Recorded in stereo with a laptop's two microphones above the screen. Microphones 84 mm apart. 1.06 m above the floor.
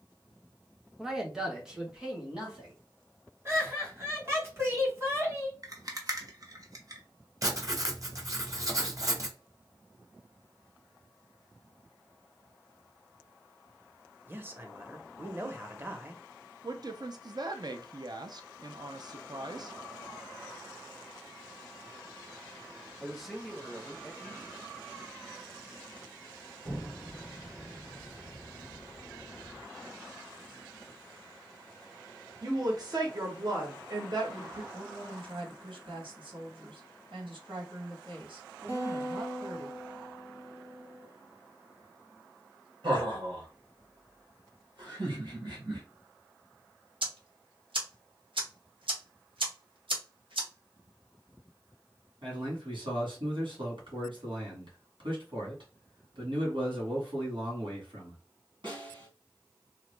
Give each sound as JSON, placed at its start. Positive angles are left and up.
{"t": 1.0, "sound": "a man speaking", "side_deg": -5, "distance_m": 0.6}
{"t": 3.5, "sound": "laughter", "side_deg": -30, "distance_m": 1.5}
{"t": 5.6, "sound": "a rattle", "side_deg": -45, "distance_m": 0.7}
{"t": 7.4, "sound": "writing", "side_deg": -40, "distance_m": 1.1}
{"t": 14.3, "sound": "a man speaking", "side_deg": -25, "distance_m": 0.9}
{"t": 16.6, "sound": "a woman speaking", "side_deg": -50, "distance_m": 0.6}
{"t": 23.0, "sound": "a man speaking", "side_deg": 0, "distance_m": 0.7}
{"t": 26.6, "sound": "an explosion", "side_deg": 0, "distance_m": 1.3}
{"t": 32.4, "sound": "a woman speaking", "side_deg": -50, "distance_m": 1.1}
{"t": 34.7, "sound": "a woman speaking", "side_deg": -75, "distance_m": 1.6}
{"t": 38.7, "sound": "a guitar", "side_deg": -25, "distance_m": 1.1}
{"t": 42.8, "sound": "laughter", "side_deg": -60, "distance_m": 1.4}
{"t": 47.0, "sound": "ticking", "side_deg": -85, "distance_m": 1.1}
{"t": 52.2, "sound": "a man speaking", "side_deg": -70, "distance_m": 1.8}
{"t": 58.6, "sound": "a snare drum", "side_deg": -65, "distance_m": 2.0}